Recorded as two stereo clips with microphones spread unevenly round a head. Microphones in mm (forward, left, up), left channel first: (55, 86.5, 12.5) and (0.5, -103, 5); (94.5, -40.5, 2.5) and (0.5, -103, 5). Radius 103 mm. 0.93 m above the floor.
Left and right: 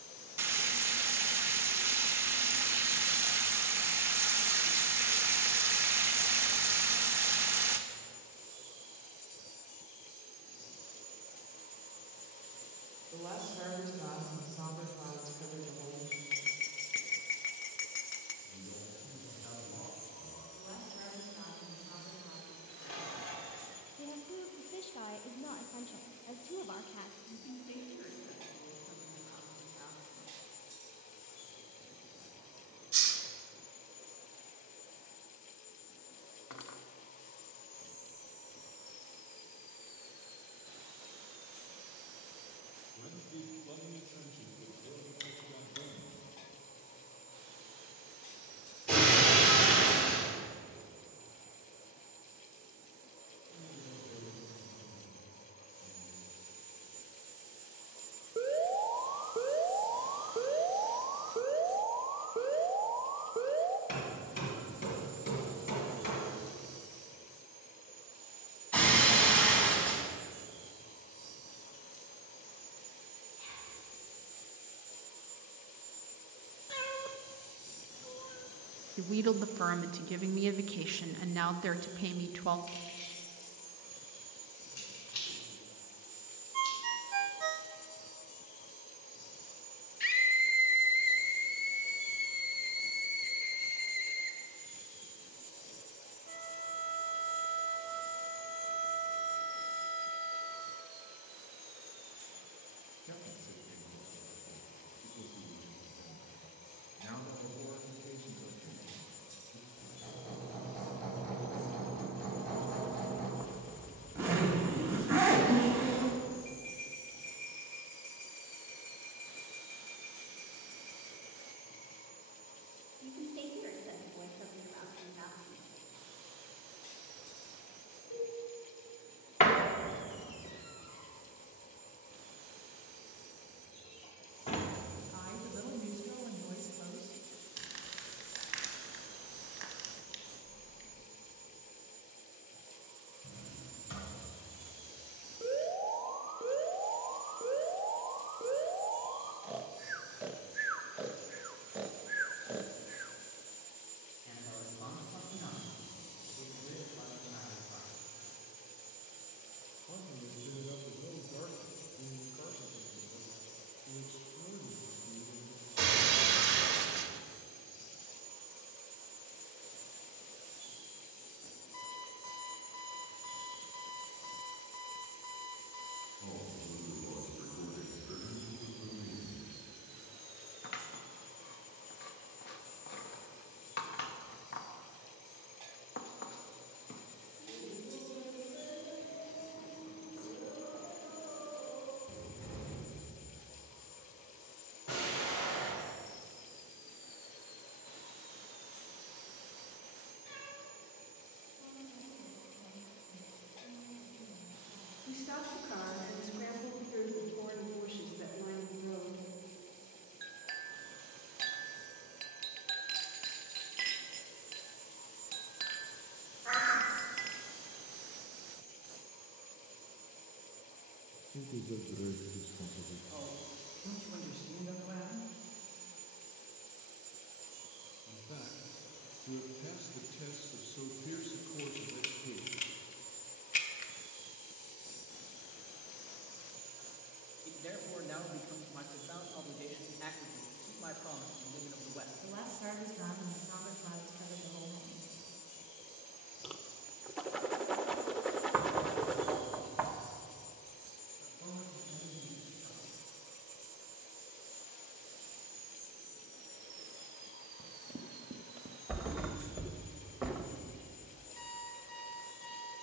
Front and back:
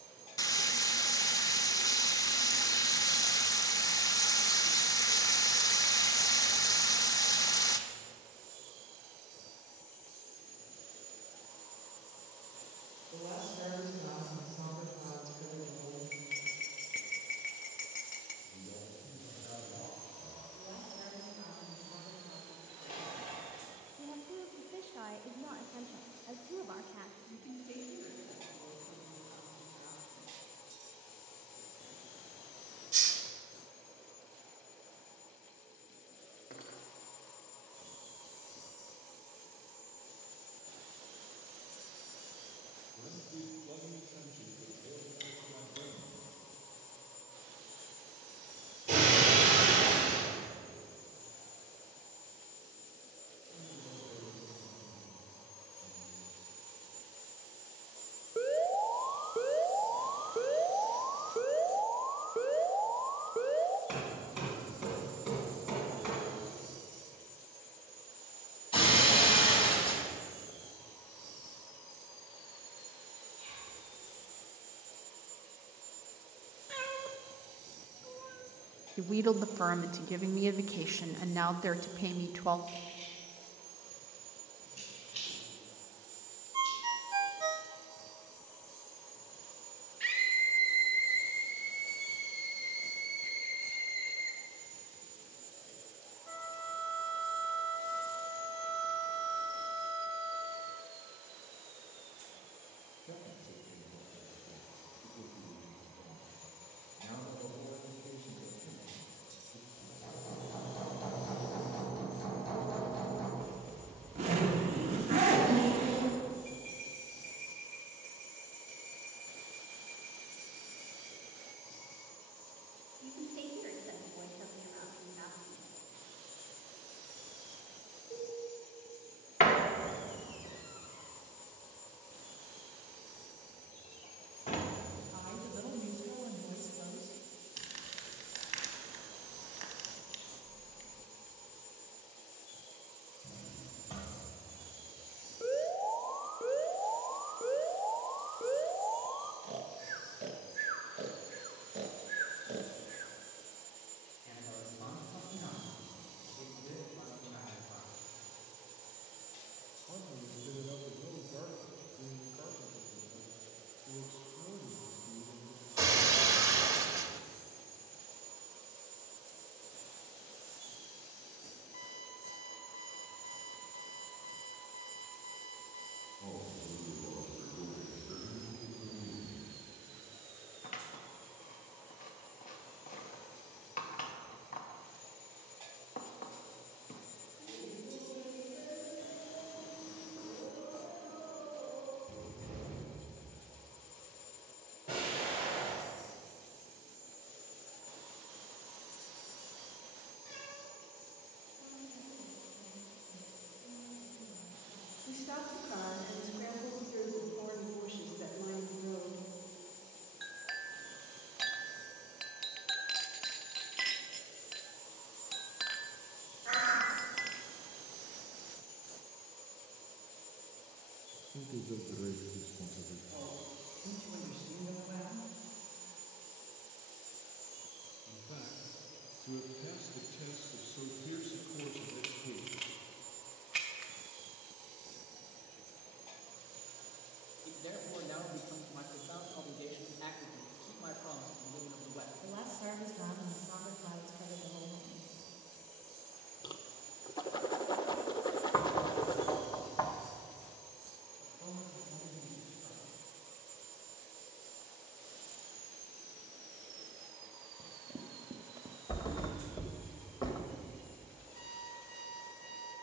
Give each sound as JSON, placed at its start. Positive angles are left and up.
{"t": 0.4, "sound": "frying", "azimuth_deg": -30, "distance_m": 0.8}
{"t": 13.1, "sound": "a woman speaking", "azimuth_deg": 165, "distance_m": 3.0}
{"t": 16.1, "sound": "cutlery clinking", "azimuth_deg": 40, "distance_m": 0.7}
{"t": 18.4, "sound": "a man speaking", "azimuth_deg": 70, "distance_m": 2.5}
{"t": 20.5, "sound": "a woman speaking", "azimuth_deg": 60, "distance_m": 2.5}
{"t": 22.5, "sound": "dishes clattering", "azimuth_deg": 50, "distance_m": 2.0}
{"t": 24.0, "sound": "a woman speaking", "azimuth_deg": 135, "distance_m": 0.5}
{"t": 27.3, "sound": "a woman speaking", "azimuth_deg": 65, "distance_m": 1.5}
{"t": 32.9, "sound": "a hiss", "azimuth_deg": -135, "distance_m": 1.1}
{"t": 36.5, "sound": "cutlery clinking", "azimuth_deg": 80, "distance_m": 0.6}
{"t": 43.0, "sound": "a man speaking", "azimuth_deg": 140, "distance_m": 1.6}
{"t": 45.2, "sound": "chewing", "azimuth_deg": 60, "distance_m": 1.1}
{"t": 48.9, "sound": "breaking glass", "azimuth_deg": 160, "distance_m": 3.5}
{"t": 53.5, "sound": "a man speaking", "azimuth_deg": 135, "distance_m": 4.5}
{"t": 58.4, "sound": "an alarm", "azimuth_deg": -40, "distance_m": 0.8}
{"t": 63.9, "sound": "hammering", "azimuth_deg": 125, "distance_m": 2.0}
{"t": 68.7, "sound": "breaking glass", "azimuth_deg": -10, "distance_m": 1.8}
{"t": 73.4, "sound": "whispering", "azimuth_deg": 70, "distance_m": 3.0}
{"t": 76.7, "sound": "a cat meowing", "azimuth_deg": 110, "distance_m": 0.6}
{"t": 79.0, "sound": "a woman speaking", "azimuth_deg": -80, "distance_m": 0.6}
{"t": 82.7, "sound": "keys jangling", "azimuth_deg": 100, "distance_m": 1.9}
{"t": 86.5, "sound": "a ringtone", "azimuth_deg": -85, "distance_m": 0.7}
{"t": 90.0, "sound": "a scream", "azimuth_deg": 110, "distance_m": 0.9}
{"t": 96.3, "sound": "a flute", "azimuth_deg": -50, "distance_m": 1.8}
{"t": 103.1, "sound": "a man speaking", "azimuth_deg": 60, "distance_m": 1.3}
{"t": 109.8, "sound": "hammering", "azimuth_deg": -10, "distance_m": 4.5}
{"t": 113.4, "sound": "a zipper", "azimuth_deg": 180, "distance_m": 1.5}
{"t": 116.5, "sound": "cutlery clinking", "azimuth_deg": 130, "distance_m": 3.0}
{"t": 123.0, "sound": "a woman speaking", "azimuth_deg": -175, "distance_m": 1.5}
{"t": 128.1, "sound": "a cowbell", "azimuth_deg": 100, "distance_m": 3.0}
{"t": 129.4, "sound": "a door slam", "azimuth_deg": 15, "distance_m": 1.5}
{"t": 135.1, "sound": "a woman speaking", "azimuth_deg": -145, "distance_m": 1.4}
{"t": 137.6, "sound": "crumpling", "azimuth_deg": -145, "distance_m": 1.4}
{"t": 143.2, "sound": "a drawer", "azimuth_deg": 110, "distance_m": 1.9}
{"t": 145.4, "sound": "an alarm", "azimuth_deg": -45, "distance_m": 1.1}
{"t": 149.4, "sound": "snoring", "azimuth_deg": 170, "distance_m": 0.6}
{"t": 154.2, "sound": "a man speaking", "azimuth_deg": 15, "distance_m": 2.0}
{"t": 159.9, "sound": "a man speaking", "azimuth_deg": 135, "distance_m": 1.2}
{"t": 165.8, "sound": "breaking glass", "azimuth_deg": -95, "distance_m": 0.8}
{"t": 171.7, "sound": "an alarm clock", "azimuth_deg": 70, "distance_m": 1.3}
{"t": 176.2, "sound": "a man speaking", "azimuth_deg": 105, "distance_m": 2.5}
{"t": 180.6, "sound": "scissors", "azimuth_deg": 35, "distance_m": 0.9}
{"t": 187.4, "sound": "laughter", "azimuth_deg": 140, "distance_m": 3.0}
{"t": 192.1, "sound": "a cupboard door", "azimuth_deg": 155, "distance_m": 3.0}
{"t": 194.9, "sound": "an explosion", "azimuth_deg": 60, "distance_m": 3.0}
{"t": 200.2, "sound": "a cat meowing", "azimuth_deg": 120, "distance_m": 4.0}
{"t": 201.5, "sound": "a woman speaking", "azimuth_deg": 10, "distance_m": 4.0}
{"t": 205.1, "sound": "a woman speaking", "azimuth_deg": 25, "distance_m": 2.0}
{"t": 210.2, "sound": "a clink", "azimuth_deg": -55, "distance_m": 1.0}
{"t": 216.4, "sound": "a bird", "azimuth_deg": 155, "distance_m": 1.6}
{"t": 221.3, "sound": "a man speaking", "azimuth_deg": 105, "distance_m": 0.5}
{"t": 223.1, "sound": "a man speaking", "azimuth_deg": 175, "distance_m": 1.3}
{"t": 228.1, "sound": "a man speaking", "azimuth_deg": 15, "distance_m": 1.1}
{"t": 231.6, "sound": "a camera shutter", "azimuth_deg": 125, "distance_m": 0.5}
{"t": 237.4, "sound": "a man speaking", "azimuth_deg": -10, "distance_m": 1.8}
{"t": 242.2, "sound": "a woman speaking", "azimuth_deg": -135, "distance_m": 1.2}
{"t": 246.4, "sound": "a whoosh", "azimuth_deg": -10, "distance_m": 0.7}
{"t": 248.5, "sound": "knocking", "azimuth_deg": -25, "distance_m": 0.9}
{"t": 251.2, "sound": "a man speaking", "azimuth_deg": 130, "distance_m": 5.0}
{"t": 257.6, "sound": "running footsteps", "azimuth_deg": 170, "distance_m": 1.3}
{"t": 258.9, "sound": "a thud", "azimuth_deg": -20, "distance_m": 1.1}
{"t": 261.4, "sound": "an alarm clock", "azimuth_deg": 145, "distance_m": 2.0}